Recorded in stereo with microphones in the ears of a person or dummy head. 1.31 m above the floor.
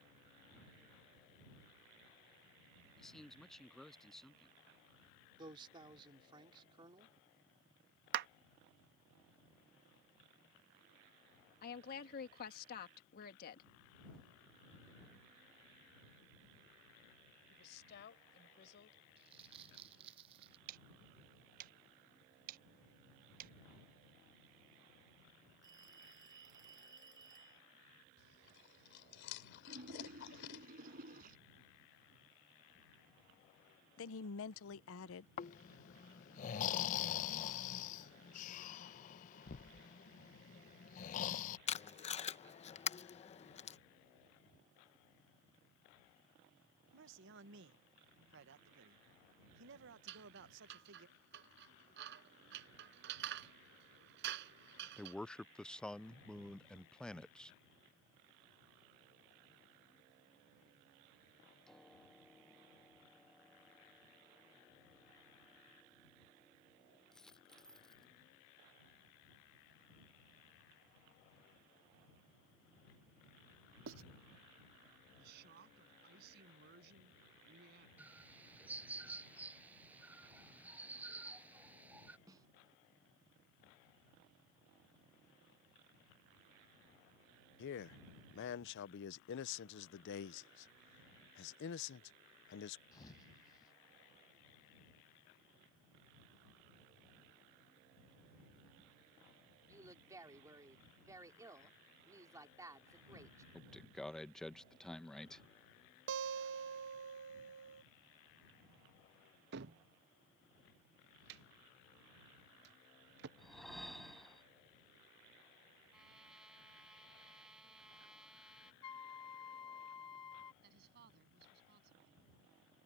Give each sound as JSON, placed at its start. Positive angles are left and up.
{"t": 3.0, "sound": "a man speaking", "side_deg": 5}
{"t": 5.4, "sound": "a man speaking", "side_deg": -25}
{"t": 8.1, "sound": "a clap", "side_deg": -60}
{"t": 11.6, "sound": "a woman speaking", "side_deg": 50}
{"t": 17.5, "sound": "a woman speaking", "side_deg": 65}
{"t": 19.2, "sound": "crumpling", "side_deg": -35}
{"t": 20.7, "sound": "ticking", "side_deg": -50}
{"t": 25.6, "sound": "a phone ringing", "side_deg": -25}
{"t": 28.2, "sound": "chewing", "side_deg": 65}
{"t": 29.7, "sound": "a splash", "side_deg": -45}
{"t": 34.0, "sound": "a woman speaking", "side_deg": 70}
{"t": 35.4, "sound": "snoring", "side_deg": 45}
{"t": 41.7, "sound": "tape being pulled", "side_deg": 35}
{"t": 46.9, "sound": "a man speaking", "side_deg": -65}
{"t": 50.1, "sound": "scissors", "side_deg": -65}
{"t": 55.0, "sound": "a man speaking", "side_deg": 0}
{"t": 61.7, "sound": "a piano", "side_deg": 5}
{"t": 67.1, "sound": "a dropped coin", "side_deg": 0}
{"t": 73.9, "sound": "writing", "side_deg": -75}
{"t": 75.2, "sound": "a woman speaking", "side_deg": -55}
{"t": 78.0, "sound": "a bird", "side_deg": -10}
{"t": 82.3, "sound": "a snare drum", "side_deg": -20}
{"t": 87.6, "sound": "a man speaking", "side_deg": 60}
{"t": 92.9, "sound": "a thud", "side_deg": 20}
{"t": 99.7, "sound": "a woman speaking", "side_deg": -20}
{"t": 103.5, "sound": "a man speaking", "side_deg": 5}
{"t": 106.1, "sound": "a guitar", "side_deg": -65}
{"t": 109.5, "sound": "a cupboard door", "side_deg": -60}
{"t": 113.4, "sound": "a whoosh", "side_deg": 0}
{"t": 115.9, "sound": "a trumpet", "side_deg": -5}
{"t": 118.8, "sound": "a flute", "side_deg": 25}
{"t": 120.6, "sound": "a woman speaking", "side_deg": -55}